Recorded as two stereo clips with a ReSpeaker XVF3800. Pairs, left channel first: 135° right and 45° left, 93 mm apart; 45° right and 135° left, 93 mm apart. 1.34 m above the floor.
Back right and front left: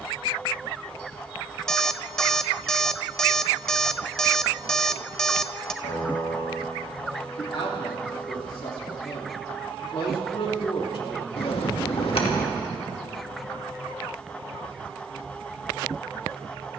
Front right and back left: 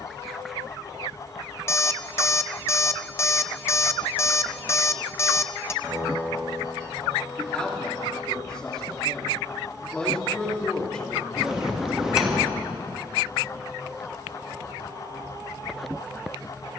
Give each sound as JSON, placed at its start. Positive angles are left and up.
{"t": 1.7, "sound": "an alarm clock", "azimuth_deg": -55, "distance_m": 0.5}
{"t": 5.8, "sound": "a piano", "azimuth_deg": -160, "distance_m": 5.5}
{"t": 7.4, "sound": "a man speaking", "azimuth_deg": -125, "distance_m": 3.0}
{"t": 11.4, "sound": "a bell", "azimuth_deg": -140, "distance_m": 2.0}